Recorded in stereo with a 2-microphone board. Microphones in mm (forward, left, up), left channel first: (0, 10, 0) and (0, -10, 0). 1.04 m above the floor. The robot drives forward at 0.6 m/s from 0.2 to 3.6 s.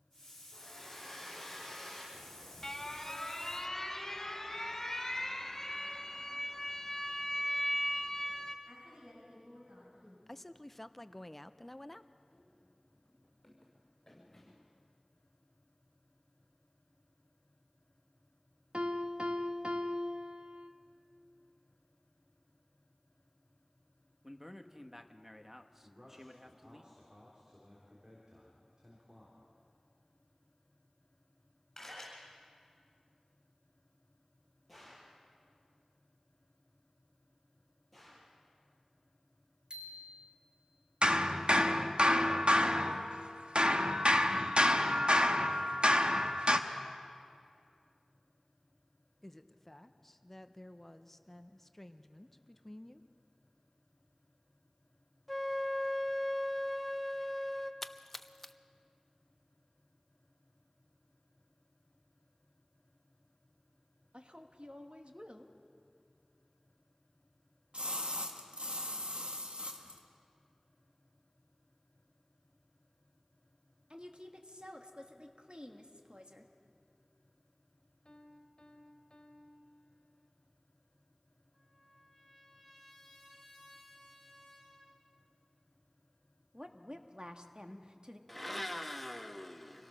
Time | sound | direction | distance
0.5 | a hair dryer | 15° left (ahead or behind) | 10 m
2.1 | an alarm | 20° left (ahead or behind) | 1.1 m
8.7 | a woman speaking | 80° right | 8 m
10.3 | a woman speaking | 5° left (ahead or behind) | 0.5 m
12.3 | running footsteps | 15° left (ahead or behind) | 6 m
18.7 | a piano | 65° right (ahead or behind) | 1.2 m
24.2 | a man speaking | 20° right (ahead or behind) | 1.2 m
25.8 | a man speaking | 45° right (ahead or behind) | 3.5 m
31.8 | a camera shutter | 20° left (ahead or behind) | 8 m
34.7 | a gunshot | 5° right (ahead or behind) | 9 m
39.7 | a bicycle bell | 60° right (ahead or behind) | 2 m
41.0 | hammering | 65° right (ahead or behind) | 1.0 m
49.2 | a woman speaking | 10° left (ahead or behind) | 0.8 m
55.3 | a flute | 5° left (ahead or behind) | 0.8 m
57.8 | a splash | 15° left (ahead or behind) | 0.6 m
64.1 | a woman speaking | 75° right (ahead or behind) | 1.5 m
67.7 | a splash | 75° right (ahead or behind) | 1.5 m
73.9 | a woman speaking | 65° right (ahead or behind) | 1.7 m
78.0 | a piano | 65° left (ahead or behind) | 1.6 m
81.5 | a trumpet | centre (ahead or behind) | 3.5 m
86.5 | a woman speaking | 45° right (ahead or behind) | 1.3 m
88.3 | a blender | 5° left (ahead or behind) | 0.9 m